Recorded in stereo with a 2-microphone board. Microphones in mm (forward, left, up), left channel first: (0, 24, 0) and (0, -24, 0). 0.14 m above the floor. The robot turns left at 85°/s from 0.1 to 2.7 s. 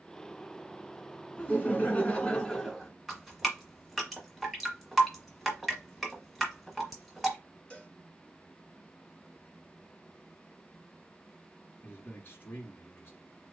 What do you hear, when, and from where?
1.4 s laughter: 130° left, 1.7 m; by 2.9 s 15° left, 1.7 m
3.1 s dripping: 5° left (ahead or behind), 1.7 m
7.7 s a cowbell: 25° left (ahead or behind), 1.2 m
11.8 s a man speaking: 50° left (ahead or behind), 2.0 m